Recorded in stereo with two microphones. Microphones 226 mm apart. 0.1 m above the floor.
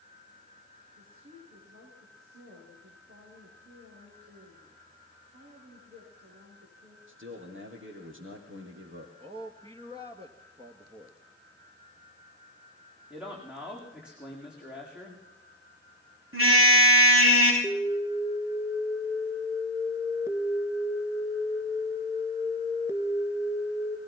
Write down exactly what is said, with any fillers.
The street was white with snow that had fallen a few hours earlier. Firing dripped along the curb. Still, the navigator was not going to give up. "Oh, Peter Rabbit!" called the horse. "You don't know?" exclaimed Mister Asher.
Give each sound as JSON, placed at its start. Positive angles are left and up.
{"t": 1.0, "sound": "a woman speaking", "side_deg": -65, "distance_m": 6.5}
{"t": 7.1, "sound": "a man speaking", "side_deg": -60, "distance_m": 5.0}
{"t": 9.2, "sound": "a man speaking", "side_deg": -25, "distance_m": 1.9}
{"t": 13.1, "sound": "a man speaking", "side_deg": -5, "distance_m": 7.5}
{"t": 16.3, "sound": "a car horn", "side_deg": -65, "distance_m": 8.5}
{"t": 17.6, "sound": "an alarm", "side_deg": -10, "distance_m": 1.6}